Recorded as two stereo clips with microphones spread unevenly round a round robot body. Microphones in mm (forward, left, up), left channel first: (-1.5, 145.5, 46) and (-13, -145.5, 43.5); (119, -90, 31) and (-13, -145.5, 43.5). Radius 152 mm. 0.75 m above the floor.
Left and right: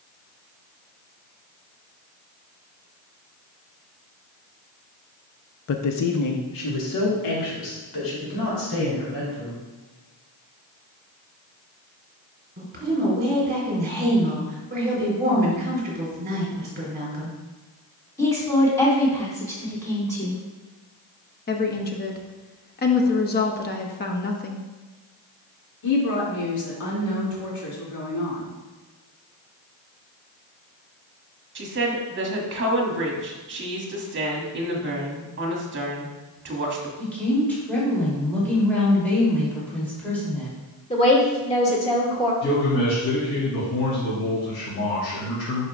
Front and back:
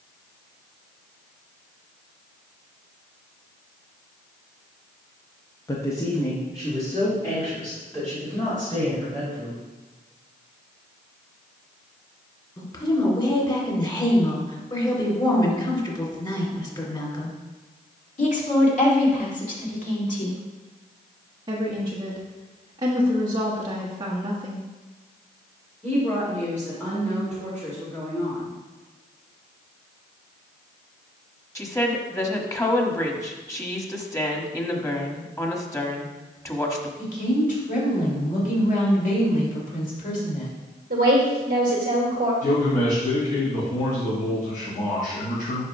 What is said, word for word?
But this evening she was so anxious that she could not stay in her bedroom. "We'll put him away back in the haymow where he'll be warm and comfortable tonight," whispered Malcolm. He explored every passage that he came to. "Every inch of it, and with the result that I have found nothing." "He brought news that unknown tortures were going on." She said that at Cowan Bridge she used to stand in the burn on a stone to watch the... He came trembling, looking round vainly for Prince Percinet. "The waif knows its own court." Gilgamesh dedicated the horns of the bull to Shamash and returned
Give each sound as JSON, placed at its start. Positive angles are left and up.
{"t": 5.7, "sound": "a woman speaking", "azimuth_deg": 75, "distance_m": 0.5}
{"t": 12.6, "sound": "a woman speaking", "azimuth_deg": -30, "distance_m": 3.5}
{"t": 18.2, "sound": "a woman speaking", "azimuth_deg": 10, "distance_m": 2.5}
{"t": 21.5, "sound": "a woman speaking", "azimuth_deg": 140, "distance_m": 1.1}
{"t": 25.8, "sound": "a woman speaking", "azimuth_deg": 100, "distance_m": 1.9}
{"t": 31.6, "sound": "a woman speaking", "azimuth_deg": -45, "distance_m": 1.7}
{"t": 37.0, "sound": "a woman speaking", "azimuth_deg": 5, "distance_m": 2.5}
{"t": 40.9, "sound": "a woman speaking", "azimuth_deg": 160, "distance_m": 1.9}
{"t": 42.4, "sound": "a man speaking", "azimuth_deg": 40, "distance_m": 3.0}